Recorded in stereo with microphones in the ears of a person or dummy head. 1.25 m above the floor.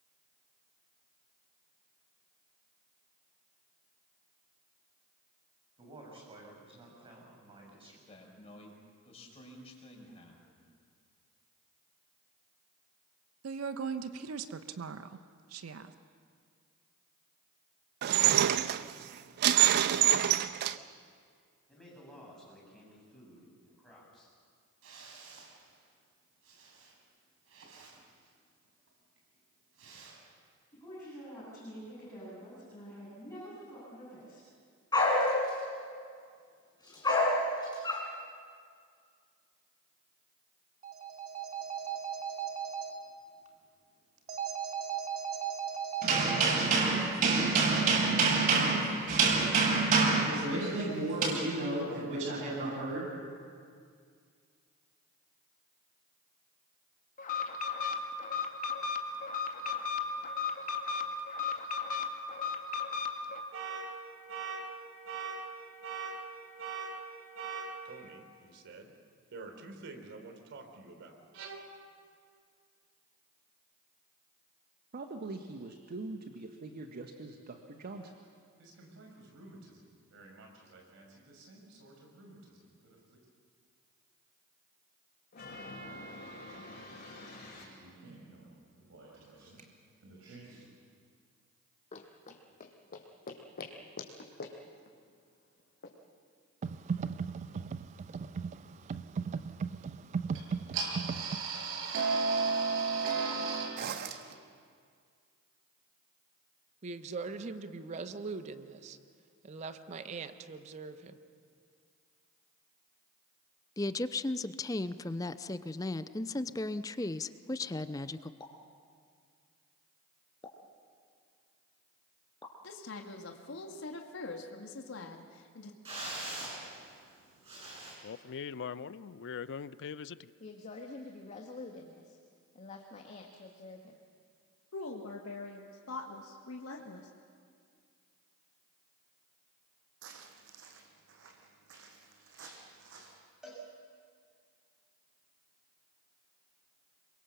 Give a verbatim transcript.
The water spider was not found in my district. That night, a strange thing happened. So you're going to Petersburg tomorrow? She asked. They made the law so they can't be food and crops. You pointed it out to me Piccadilly once, and I have never forgotten your face. Tony, he said, there are two things I want to talk to you about. Probably he was doomed to be a figure just as Doctor Johnson. His complaint was rheumatism, very much as I fancy the same sort of rheumatism that afflicts and the changes. We exhorted him to be resolute in this, and left my aunt to observe him. The Egyptians obtained from that sacred land incense-bearing trees, which had magical... This time it was a full set of furs for Missus Ladd, and... Well, for me, tomorrow morning, we're going to pay a visit to... We exhorted him to be resolute in this, and left my aunt to observe him. Cruel barbarians, thoughtless, relentless.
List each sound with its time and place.
5.8 s a man speaking: 25° right (ahead or behind), 7 m
8.1 s a man speaking: 35° left (ahead or behind), 5.5 m
13.4 s a woman speaking: 85° right, 1.0 m
18.0 s dishes clattering: 50° right (ahead or behind), 0.6 m
21.7 s a man speaking: centre (ahead or behind), 8 m
24.8 s a whoosh: 85° right, 6 m
30.7 s a woman speaking: 15° left (ahead or behind), 8.5 m
34.9 s a dog barking: 20° left (ahead or behind), 4 m
40.8 s a phone ringing: 40° right (ahead or behind), 2 m
46.0 s hammering: 50° right (ahead or behind), 7.5 m
50.2 s a man speaking: 70° right (ahead or behind), 9.5 m
57.2 s an alarm: 50° left (ahead or behind), 1.9 m
63.5 s an alarm: 80° right, 8 m
67.8 s a man speaking: 65° right (ahead or behind), 3.5 m
71.3 s a violin: 80° right, 3 m
74.9 s a man speaking: 50° right (ahead or behind), 1.3 m
78.6 s a man speaking: 70° right (ahead or behind), 6 m
85.3 s a chime: 45° left (ahead or behind), 6 m
87.8 s a man speaking: 75° right (ahead or behind), 6.5 m
89.6 s a finger snap: 40° right (ahead or behind), 2 m
91.9 s running footsteps: 45° left (ahead or behind), 2.5 m; by 95.9 s 65° left (ahead or behind), 4 m
96.6 s typing on a keyboard: 40° right (ahead or behind), 0.7 m
100.3 s ticking: 75° right (ahead or behind), 6 m
103.8 s a zipper: 55° right (ahead or behind), 1.3 m
106.8 s a woman speaking: 40° right (ahead or behind), 1.4 m
113.8 s a woman speaking: 15° left (ahead or behind), 0.6 m
118.4 s a pop: 30° left (ahead or behind), 3 m
122.6 s a woman speaking: 70° left (ahead or behind), 1.8 m
125.8 s a whoosh: 30° right (ahead or behind), 5.5 m
128.0 s a man speaking: 70° left (ahead or behind), 0.6 m
130.4 s a woman speaking: 35° left (ahead or behind), 1.5 m
134.7 s a woman speaking: 80° left, 1.6 m
140.0 s footsteps: 70° right (ahead or behind), 3.5 m; by 143.2 s 65° right (ahead or behind), 6 m
143.4 s a cowbell: 5° right (ahead or behind), 6.5 m